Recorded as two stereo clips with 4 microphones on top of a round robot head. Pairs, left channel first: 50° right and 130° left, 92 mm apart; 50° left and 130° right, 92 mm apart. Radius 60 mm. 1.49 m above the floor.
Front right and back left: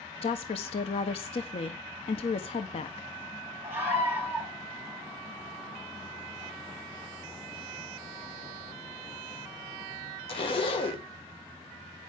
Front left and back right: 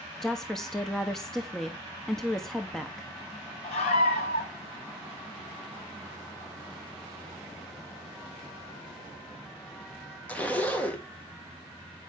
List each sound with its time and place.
0.2 s a woman speaking: 35° right, 1.1 m
3.6 s a scream: 55° left, 9 m
10.3 s a zipper: 25° right, 1.9 m